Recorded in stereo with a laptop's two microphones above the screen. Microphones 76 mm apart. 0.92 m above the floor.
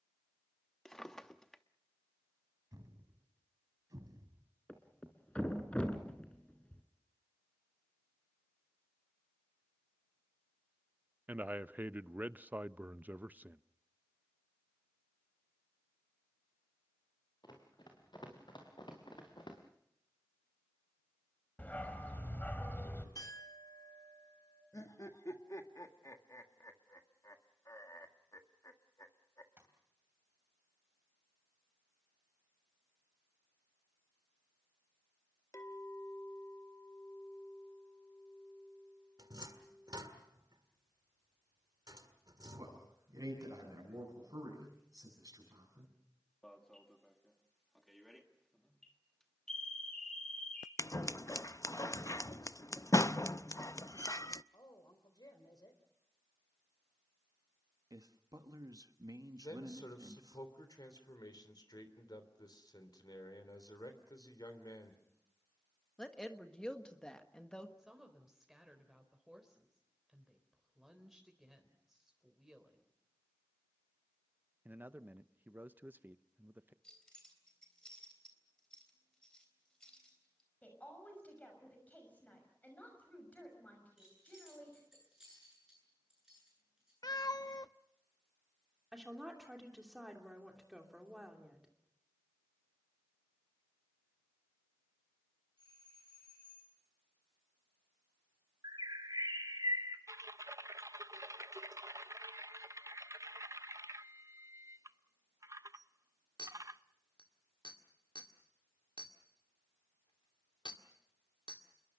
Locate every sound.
0.8 s a drawer: 5° left (ahead or behind), 0.6 m
2.7 s a thud: 55° right (ahead or behind), 1.8 m
4.7 s a thud: 15° left (ahead or behind), 1.6 m
11.3 s a man speaking: 25° right (ahead or behind), 0.5 m
17.4 s running footsteps: 65° left (ahead or behind), 5 m; by 19.6 s 80° left, 5.5 m
21.6 s a dog barking: 25° left (ahead or behind), 1.7 m
23.1 s a clink: 55° left (ahead or behind), 2 m
24.7 s laughter: 45° left (ahead or behind), 1.7 m
29.6 s tapping: 25° right (ahead or behind), 3 m
35.5 s a clink: 45° left (ahead or behind), 2 m
39.2 s a cupboard door: 65° right (ahead or behind), 1.9 m
42.6 s a man speaking: 50° right (ahead or behind), 9 m
46.4 s an alarm: 10° left (ahead or behind), 1.9 m
50.8 s scissors: 45° left (ahead or behind), 0.5 m
54.5 s a woman speaking: 65° left (ahead or behind), 3 m
57.9 s a man speaking: 60° right (ahead or behind), 1.4 m
59.4 s a man speaking: 65° left (ahead or behind), 3.5 m
66.0 s a woman speaking: 10° left (ahead or behind), 1.5 m
67.8 s a woman speaking: 5° right (ahead or behind), 3.5 m
74.7 s a man speaking: 25° right (ahead or behind), 0.6 m
76.8 s keys jangling: 10° left (ahead or behind), 3.5 m
80.6 s a woman speaking: 20° left (ahead or behind), 6 m
84.0 s keys jangling: 10° right (ahead or behind), 9.5 m
87.0 s a cat meowing: 60° left (ahead or behind), 0.6 m
88.9 s a woman speaking: 10° right (ahead or behind), 3 m
95.6 s a doorbell: 75° left (ahead or behind), 7.5 m
98.6 s a bird: 75° right (ahead or behind), 1.7 m
100.1 s typing on a keyboard: 45° right (ahead or behind), 0.6 m
106.4 s a clink: 85° left, 2 m